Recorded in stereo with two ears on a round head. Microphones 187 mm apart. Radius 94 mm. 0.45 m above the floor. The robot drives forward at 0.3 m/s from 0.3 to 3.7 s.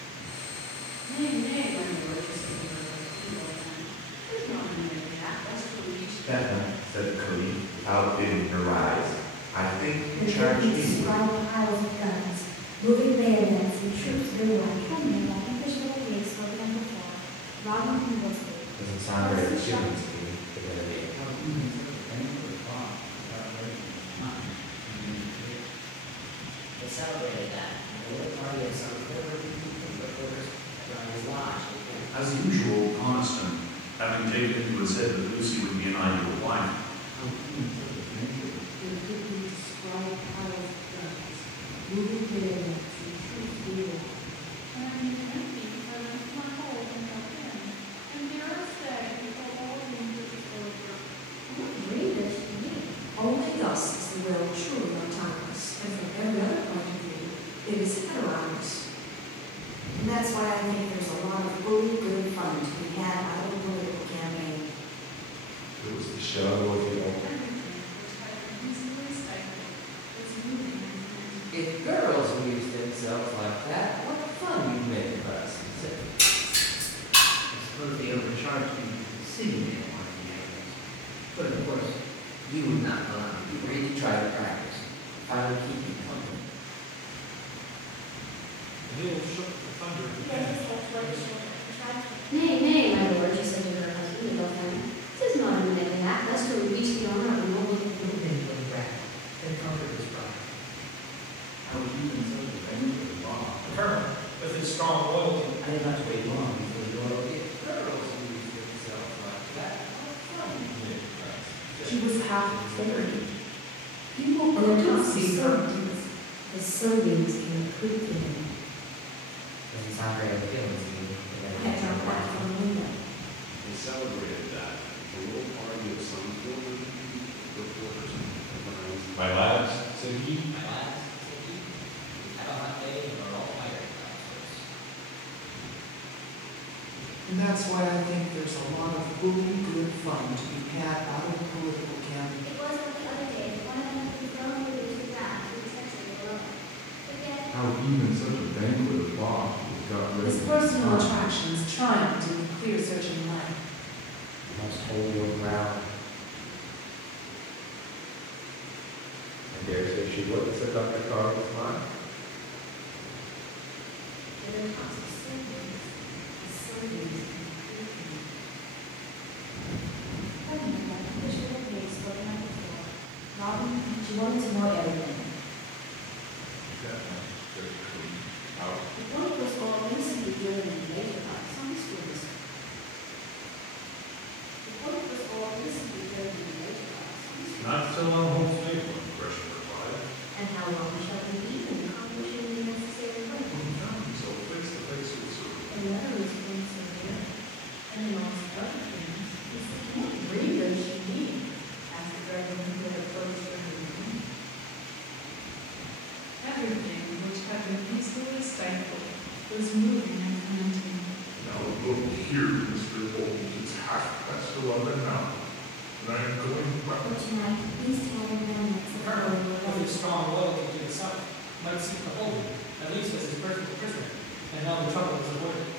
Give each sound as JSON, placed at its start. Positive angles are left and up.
{"t": 1.1, "sound": "a woman speaking", "side_deg": 20, "distance_m": 1.6}
{"t": 6.3, "sound": "a man speaking", "side_deg": 45, "distance_m": 1.7}
{"t": 10.2, "sound": "a woman speaking", "side_deg": 40, "distance_m": 1.8}
{"t": 14.9, "sound": "a woman speaking", "side_deg": -15, "distance_m": 0.7}
{"t": 18.8, "sound": "a man speaking", "side_deg": 20, "distance_m": 0.9}
{"t": 21.1, "sound": "a man speaking", "side_deg": -15, "distance_m": 1.2}
{"t": 26.8, "sound": "a man speaking", "side_deg": 45, "distance_m": 1.4}
{"t": 32.1, "sound": "a man speaking", "side_deg": 15, "distance_m": 1.6}
{"t": 37.1, "sound": "a man speaking", "side_deg": -5, "distance_m": 1.0}
{"t": 38.8, "sound": "a woman speaking", "side_deg": 25, "distance_m": 1.0}
{"t": 44.7, "sound": "a woman speaking", "side_deg": 10, "distance_m": 0.8}
{"t": 51.5, "sound": "a woman speaking", "side_deg": 0, "distance_m": 1.0}
{"t": 53.2, "sound": "a woman speaking", "side_deg": 45, "distance_m": 1.7}
{"t": 60.0, "sound": "a woman speaking", "side_deg": 15, "distance_m": 1.7}
{"t": 65.8, "sound": "a man speaking", "side_deg": 35, "distance_m": 1.4}
{"t": 67.2, "sound": "a woman speaking", "side_deg": 15, "distance_m": 1.2}
{"t": 71.5, "sound": "a woman speaking", "side_deg": 0, "distance_m": 0.8}
{"t": 76.0, "sound": "a splash", "side_deg": 25, "distance_m": 1.5}
{"t": 77.5, "sound": "a man speaking", "side_deg": 10, "distance_m": 0.9}
{"t": 83.5, "sound": "a man speaking", "side_deg": -25, "distance_m": 0.9}
{"t": 88.9, "sound": "a man speaking", "side_deg": -5, "distance_m": 0.8}
{"t": 90.2, "sound": "a woman speaking", "side_deg": 30, "distance_m": 0.9}
{"t": 92.3, "sound": "a woman speaking", "side_deg": 15, "distance_m": 1.0}
{"t": 98.0, "sound": "a man speaking", "side_deg": 40, "distance_m": 1.0}
{"t": 101.7, "sound": "a man speaking", "side_deg": 10, "distance_m": 1.5}
{"t": 103.6, "sound": "a man speaking", "side_deg": 5, "distance_m": 1.9}
{"t": 105.6, "sound": "a man speaking", "side_deg": 15, "distance_m": 1.4}
{"t": 107.3, "sound": "a woman speaking", "side_deg": -20, "distance_m": 0.7}
{"t": 111.8, "sound": "a woman speaking", "side_deg": 15, "distance_m": 1.3}
{"t": 114.5, "sound": "a woman speaking", "side_deg": 20, "distance_m": 1.2}
{"t": 119.7, "sound": "a man speaking", "side_deg": 55, "distance_m": 1.6}
{"t": 121.5, "sound": "a woman speaking", "side_deg": 30, "distance_m": 1.0}
{"t": 123.6, "sound": "a man speaking", "side_deg": 15, "distance_m": 1.6}
{"t": 129.1, "sound": "a man speaking", "side_deg": 25, "distance_m": 0.8}
{"t": 130.5, "sound": "a man speaking", "side_deg": 50, "distance_m": 1.9}
{"t": 137.3, "sound": "a woman speaking", "side_deg": 40, "distance_m": 1.1}
{"t": 142.4, "sound": "a woman speaking", "side_deg": 10, "distance_m": 1.5}
{"t": 147.5, "sound": "a man speaking", "side_deg": 15, "distance_m": 0.8}
{"t": 150.2, "sound": "a woman speaking", "side_deg": 20, "distance_m": 1.3}
{"t": 154.4, "sound": "a man speaking", "side_deg": -10, "distance_m": 0.7}
{"t": 159.5, "sound": "a man speaking", "side_deg": -5, "distance_m": 0.8}
{"t": 164.4, "sound": "a woman speaking", "side_deg": 45, "distance_m": 1.4}
{"t": 170.5, "sound": "a woman speaking", "side_deg": -20, "distance_m": 1.2}
{"t": 174.0, "sound": "a woman speaking", "side_deg": 15, "distance_m": 0.9}
{"t": 176.8, "sound": "a man speaking", "side_deg": -25, "distance_m": 1.0}
{"t": 179.0, "sound": "a woman speaking", "side_deg": 40, "distance_m": 1.2}
{"t": 184.7, "sound": "a woman speaking", "side_deg": 20, "distance_m": 1.7}
{"t": 187.6, "sound": "a man speaking", "side_deg": 20, "distance_m": 0.9}
{"t": 190.3, "sound": "a woman speaking", "side_deg": 40, "distance_m": 1.8}
{"t": 193.5, "sound": "a man speaking", "side_deg": 55, "distance_m": 1.3}
{"t": 195.7, "sound": "a woman speaking", "side_deg": 35, "distance_m": 1.7}
{"t": 199.8, "sound": "a woman speaking", "side_deg": 15, "distance_m": 1.4}
{"t": 206.4, "sound": "a woman speaking", "side_deg": 30, "distance_m": 0.8}
{"t": 211.4, "sound": "a man speaking", "side_deg": 65, "distance_m": 1.9}
{"t": 217.0, "sound": "a woman speaking", "side_deg": 25, "distance_m": 1.2}
{"t": 218.9, "sound": "a man speaking", "side_deg": -20, "distance_m": 0.8}